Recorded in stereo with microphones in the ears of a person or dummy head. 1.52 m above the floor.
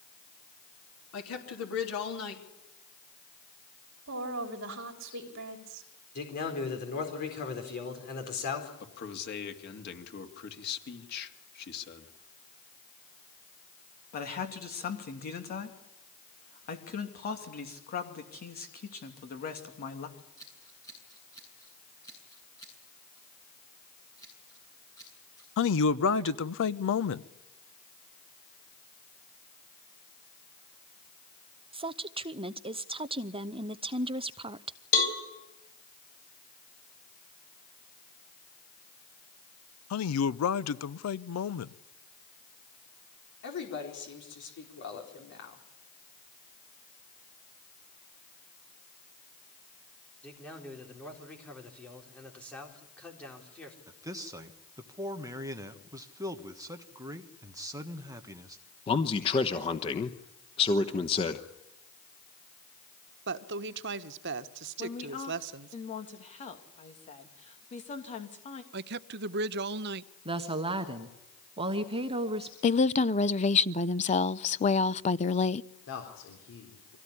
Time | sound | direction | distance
1.1 | a man speaking | 80° left | 3.5 m
4.1 | a woman speaking | 60° right (ahead or behind) | 3.5 m
6.2 | a man speaking | 55° left (ahead or behind) | 4.5 m
8.8 | a man speaking | 55° left (ahead or behind) | 2.5 m
14.1 | a man speaking | 50° left (ahead or behind) | 2.5 m
20.2 | scissors | 25° left (ahead or behind) | 8.5 m
25.6 | a man speaking | 75° left (ahead or behind) | 0.9 m
31.7 | a woman speaking | 25° right (ahead or behind) | 0.7 m
34.9 | a cowbell | 40° left (ahead or behind) | 4 m
39.9 | a man speaking | 90° left | 0.8 m
43.4 | a woman speaking | 65° left (ahead or behind) | 4.5 m
50.2 | a man speaking | 10° left (ahead or behind) | 4 m
53.9 | a man speaking | 15° right (ahead or behind) | 1.3 m
58.9 | a man speaking | 30° left (ahead or behind) | 1.0 m
63.3 | a woman speaking | 65° right (ahead or behind) | 1.1 m
64.8 | a woman speaking | 40° left (ahead or behind) | 2.5 m
68.7 | a man speaking | 60° right (ahead or behind) | 0.6 m
70.2 | a woman speaking | 25° right (ahead or behind) | 1.2 m
72.6 | a woman speaking | 35° left (ahead or behind) | 0.6 m
75.9 | a man speaking | 80° left | 3.5 m